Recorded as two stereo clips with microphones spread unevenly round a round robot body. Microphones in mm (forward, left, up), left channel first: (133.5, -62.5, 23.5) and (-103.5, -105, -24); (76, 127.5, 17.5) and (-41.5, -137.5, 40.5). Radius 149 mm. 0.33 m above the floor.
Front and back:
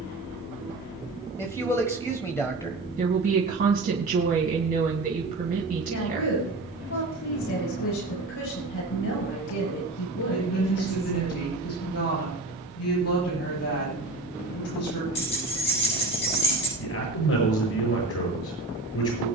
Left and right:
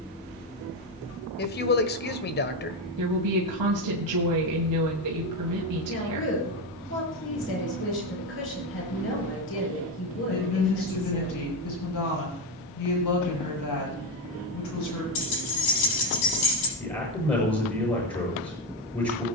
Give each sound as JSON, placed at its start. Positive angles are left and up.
{"t": 1.4, "sound": "a man speaking", "azimuth_deg": 100, "distance_m": 1.4}
{"t": 3.0, "sound": "a woman speaking", "azimuth_deg": -125, "distance_m": 2.5}
{"t": 5.9, "sound": "a woman speaking", "azimuth_deg": 20, "distance_m": 8.5}
{"t": 10.3, "sound": "a woman speaking", "azimuth_deg": 40, "distance_m": 8.5}
{"t": 15.2, "sound": "keys jangling", "azimuth_deg": 65, "distance_m": 7.0}
{"t": 16.8, "sound": "a man speaking", "azimuth_deg": -10, "distance_m": 6.0}